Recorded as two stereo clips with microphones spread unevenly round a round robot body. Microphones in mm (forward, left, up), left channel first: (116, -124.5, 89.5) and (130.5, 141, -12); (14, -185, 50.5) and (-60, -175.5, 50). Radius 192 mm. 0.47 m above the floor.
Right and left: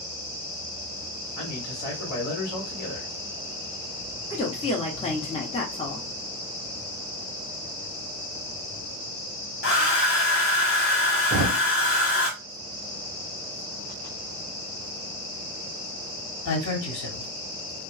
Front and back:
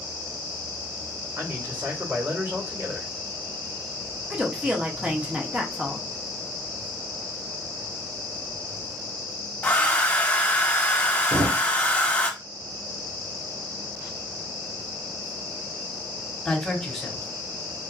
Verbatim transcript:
I need to cipher by letters altogether. I don't feel like playing tonight, that's all. I've heard you so.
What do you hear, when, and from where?
1.4 s a man speaking: 140° right, 1.6 m
4.3 s a woman speaking: 175° left, 0.7 m
9.6 s a hair dryer: 60° right, 1.3 m
11.3 s a thud: 150° left, 0.9 m
16.4 s a man speaking: 90° right, 1.8 m